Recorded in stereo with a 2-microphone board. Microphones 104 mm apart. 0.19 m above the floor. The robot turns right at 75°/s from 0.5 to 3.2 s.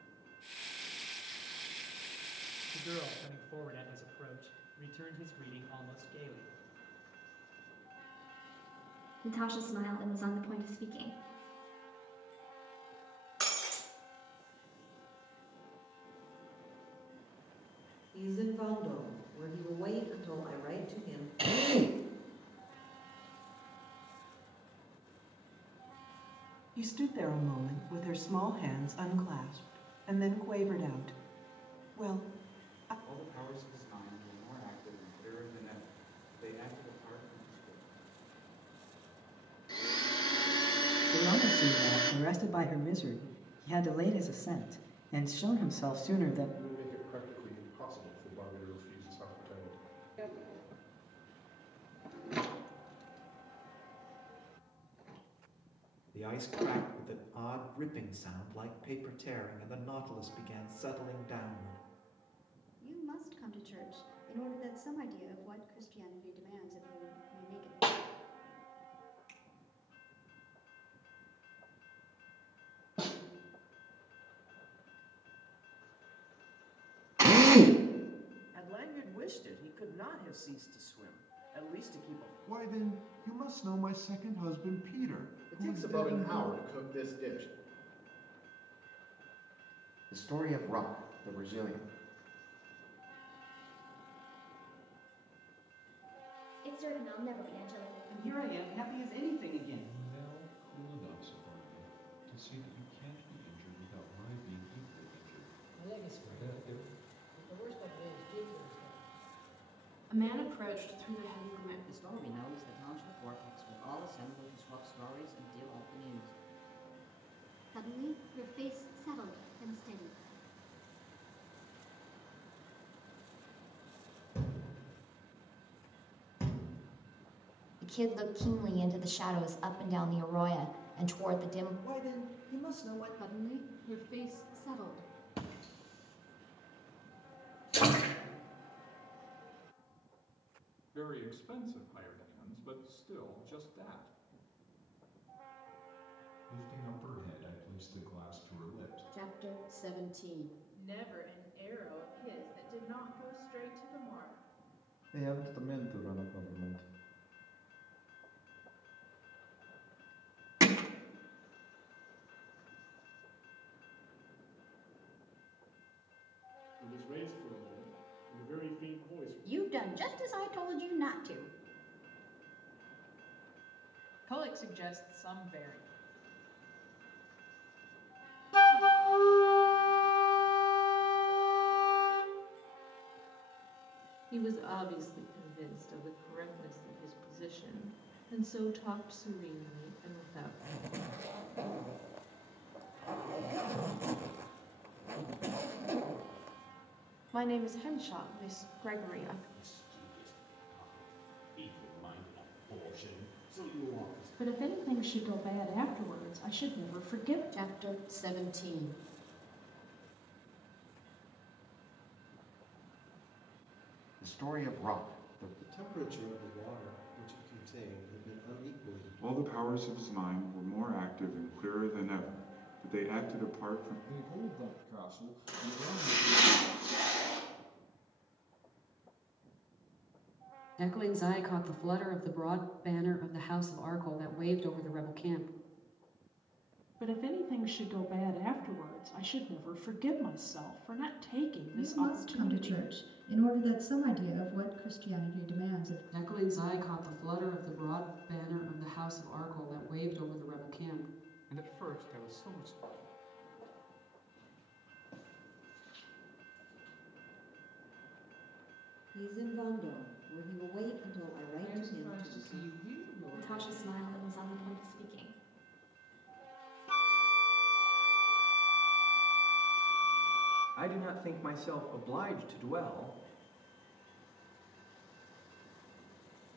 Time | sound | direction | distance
2.7 | a man speaking | 10° right | 1.7 m
9.2 | a woman speaking | 15° left (ahead or behind) | 2.5 m
13.4 | breaking glass | 10° left (ahead or behind) | 4 m
18.1 | a woman speaking | 5° left (ahead or behind) | 3 m
21.4 | a drill | 65° right (ahead or behind) | 1.5 m
26.8 | a woman speaking | 15° right (ahead or behind) | 1.1 m
33.0 | a man speaking | 45° left (ahead or behind) | 3 m
39.7 | a blender | 45° left (ahead or behind) | 0.7 m
41.1 | a man speaking | 35° left (ahead or behind) | 1.1 m
46.6 | a man speaking | 30° left (ahead or behind) | 4 m
50.2 | a drawer | 5° right (ahead or behind) | 1.1 m
56.1 | a man speaking | 60° left (ahead or behind) | 2.5 m
62.8 | a woman speaking | centre (ahead or behind) | 1.7 m
67.8 | a snare drum | 65° left (ahead or behind) | 1.9 m
69.3 | a finger snap | centre (ahead or behind) | 3 m
73.0 | a snare drum | centre (ahead or behind) | 2.5 m
77.2 | a drill | 30° right (ahead or behind) | 0.9 m
78.5 | a woman speaking | 20° right (ahead or behind) | 1.0 m
82.5 | a man speaking | 25° right (ahead or behind) | 1.2 m
85.5 | a man speaking | 10° left (ahead or behind) | 3 m
90.1 | a man speaking | 15° right (ahead or behind) | 1.3 m
96.6 | a woman speaking | 60° left (ahead or behind) | 3 m
98.1 | a man speaking | 30° left (ahead or behind) | 1.7 m
99.8 | a man speaking | 60° left (ahead or behind) | 3 m
105.8 | a man speaking | 65° left (ahead or behind) | 4 m
110.1 | a woman speaking | 25° right (ahead or behind) | 2 m
111.9 | a man speaking | centre (ahead or behind) | 1.7 m
117.7 | a woman speaking | 5° right (ahead or behind) | 2.0 m
124.3 | a thud | 25° left (ahead or behind) | 3 m
127.8 | a woman speaking | centre (ahead or behind) | 1.0 m
131.8 | a man speaking | 70° left (ahead or behind) | 3 m
133.2 | a woman speaking | 40° left (ahead or behind) | 1.9 m
135.4 | a splash | 70° left (ahead or behind) | 1.9 m
140.9 | a man speaking | 50° left (ahead or behind) | 2.5 m
146.5 | a man speaking | 75° left (ahead or behind) | 4 m
149.1 | a woman speaking | 25° left (ahead or behind) | 2.5 m
150.8 | a woman speaking | 35° left (ahead or behind) | 2.5 m
155.1 | a man speaking | 20° left (ahead or behind) | 1.2 m
160.6 | hammering | 35° right (ahead or behind) | 0.9 m
166.8 | a man speaking | 25° left (ahead or behind) | 3.5 m
169.4 | a woman speaking | 20° right (ahead or behind) | 1.2 m
174.3 | a woman speaking | 25° left (ahead or behind) | 1.1 m
178.5 | a flute | 50° left (ahead or behind) | 0.6 m
184.3 | a woman speaking | 5° left (ahead or behind) | 1.6 m
190.6 | a zipper | 25° right (ahead or behind) | 0.6 m
197.3 | a woman speaking | 5° right (ahead or behind) | 1.1 m
199.6 | a man speaking | 50° left (ahead or behind) | 2.5 m
204.4 | a woman speaking | 40° left (ahead or behind) | 1.3 m
207.5 | a woman speaking | 25° right (ahead or behind) | 1.5 m
214.2 | a man speaking | 20° left (ahead or behind) | 1.1 m
215.6 | a man speaking | 55° left (ahead or behind) | 3.5 m
219.2 | a man speaking | 15° right (ahead or behind) | 1.3 m
224.1 | a man speaking | 40° right (ahead or behind) | 1.3 m
225.5 | chopping | 50° left (ahead or behind) | 4 m
230.8 | a woman speaking | 10° left (ahead or behind) | 1.0 m
237.0 | a woman speaking | 10° right (ahead or behind) | 1.7 m
241.7 | a woman speaking | 50° right (ahead or behind) | 1.9 m
246.1 | a woman speaking | 45° right (ahead or behind) | 1.9 m
251.5 | a man speaking | centre (ahead or behind) | 1.2 m
252.8 | footsteps | 60° left (ahead or behind) | 1.7 m
259.1 | a woman speaking | 50° left (ahead or behind) | 3.5 m
261.6 | a woman speaking | 50° left (ahead or behind) | 2.5 m
263.3 | a woman speaking | 55° left (ahead or behind) | 3 m
266.9 | a flute | 85° left | 0.7 m
270.8 | a man speaking | 40° left (ahead or behind) | 2.0 m